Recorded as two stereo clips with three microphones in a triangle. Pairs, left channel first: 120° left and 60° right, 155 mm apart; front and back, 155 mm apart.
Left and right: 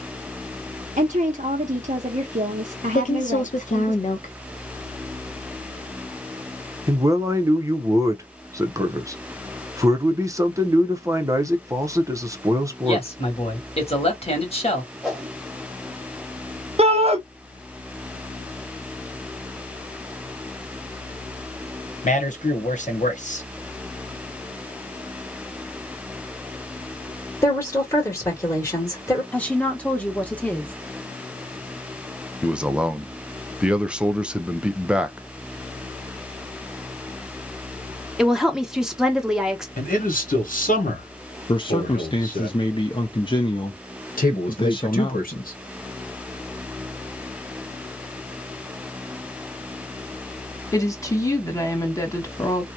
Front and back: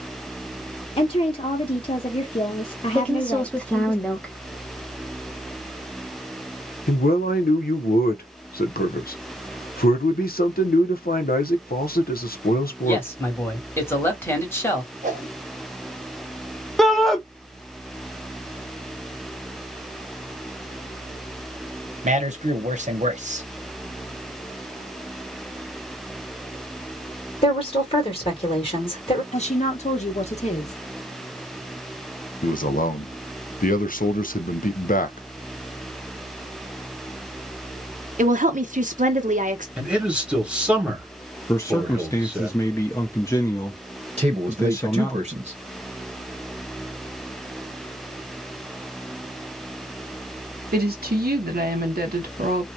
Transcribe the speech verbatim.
Enter into all the details of your feelings. I have no sauce with flour and milk. Well, I knew you would, said Purvis. For it would be something new to find Isaac Fawcett as a spoil sport. Yes, my boy. It's a left-handed shell. Matters grew worse and worse. There were still further speculations that... Has she not told you what it is? He was alone. The other soldiers had been beaten back. It will help me through splendidly, I expect. And it is still summer. Her circumstances may be uncongenial. Table was made for two persons. It is to you that I am indebted for all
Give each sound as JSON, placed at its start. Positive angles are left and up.
{"t": 1.0, "sound": "a woman speaking", "azimuth_deg": -45, "distance_m": 0.7}
{"t": 3.0, "sound": "a woman speaking", "azimuth_deg": 80, "distance_m": 0.7}
{"t": 6.9, "sound": "a man speaking", "azimuth_deg": 10, "distance_m": 0.7}
{"t": 12.8, "sound": "a man speaking", "azimuth_deg": 75, "distance_m": 1.4}
{"t": 15.0, "sound": "a whoosh", "azimuth_deg": -150, "distance_m": 1.1}
{"t": 16.8, "sound": "a shout", "azimuth_deg": -90, "distance_m": 0.8}
{"t": 22.0, "sound": "a man speaking", "azimuth_deg": 150, "distance_m": 0.9}
{"t": 27.4, "sound": "a woman speaking", "azimuth_deg": 45, "distance_m": 1.3}
{"t": 29.3, "sound": "a woman speaking", "azimuth_deg": 40, "distance_m": 1.0}
{"t": 32.4, "sound": "a man speaking", "azimuth_deg": 25, "distance_m": 0.5}
{"t": 38.2, "sound": "a woman speaking", "azimuth_deg": -145, "distance_m": 0.8}
{"t": 39.8, "sound": "a man speaking", "azimuth_deg": 100, "distance_m": 1.3}
{"t": 41.5, "sound": "a man speaking", "azimuth_deg": 65, "distance_m": 0.6}
{"t": 44.2, "sound": "a man speaking", "azimuth_deg": 135, "distance_m": 0.8}
{"t": 50.7, "sound": "a woman speaking", "azimuth_deg": -170, "distance_m": 1.0}